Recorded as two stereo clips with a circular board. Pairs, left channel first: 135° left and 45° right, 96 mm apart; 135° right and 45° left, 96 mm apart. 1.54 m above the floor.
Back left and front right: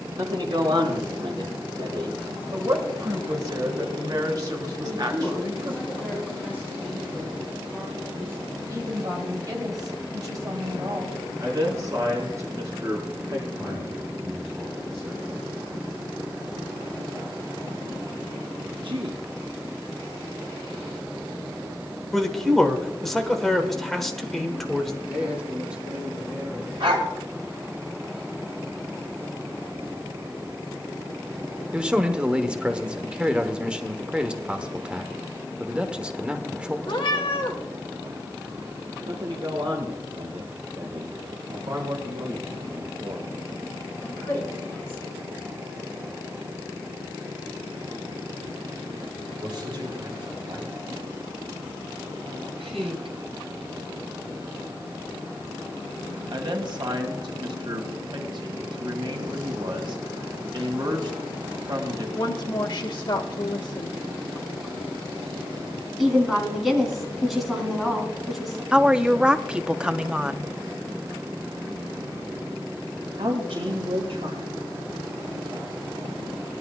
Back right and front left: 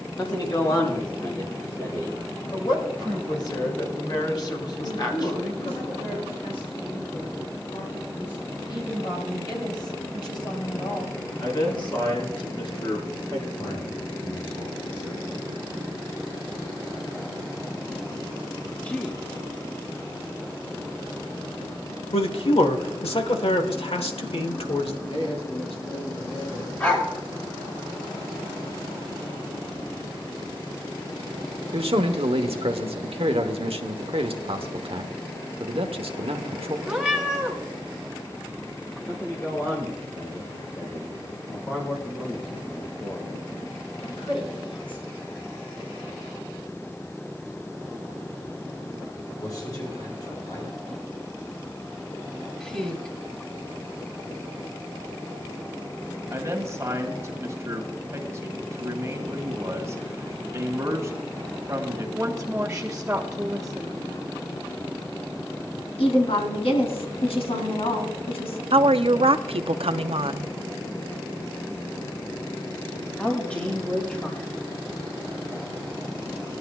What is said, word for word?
Nothing to go on with. But what proof was there that the marriage service was actually good? Even Bobby Gibbs, which is something at all. I then signed Mister Pegfine. Gee. For the cure, the psychotherapist has to aim towards the man. He was shown into the lady's presence and carried out his mission with the greatest possible tact, but the Duchess could not control it. Nothing to go on with. Far more familiar than before. What's the tip? He. I then signed to Mister Pegasus to remain where he was and emerged from the... Once more she stopped to listen. Even Bobby McGinnis, when she saw him at all, which was... How are your rock people coming on? How are Jane Wood trying?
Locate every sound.
0.2 s a man speaking: 90° right, 3.5 m; by 2.2 s 85° right, 4.5 m
2.5 s a woman speaking: 90° right, 2.5 m
4.8 s a man speaking: 155° right, 3.5 m
8.7 s a woman speaking: 95° right, 3 m
11.4 s a man speaking: 100° right, 5 m
13.6 s a man speaking: 135° right, 3.5 m
18.8 s a man speaking: 60° right, 0.9 m
22.1 s a man speaking: 140° right, 1.3 m
25.1 s a man speaking: 125° right, 3.5 m
26.8 s a dog barking: 65° right, 3 m
31.7 s a man speaking: 35° left, 1.0 m
36.9 s a cat meowing: 125° left, 1.3 m
39.1 s a man speaking: 75° right, 1.7 m
44.0 s a woman speaking: 160° right, 6 m
49.4 s a man speaking: 85° right, 4.5 m
52.6 s a woman speaking: 55° right, 3 m
56.3 s a man speaking: 15° right, 1.8 m
62.1 s a woman speaking: 120° left, 1.2 m
66.0 s a woman speaking: 135° right, 3 m
68.7 s a woman speaking: 35° left, 0.5 m
73.2 s a woman speaking: 60° right, 2.5 m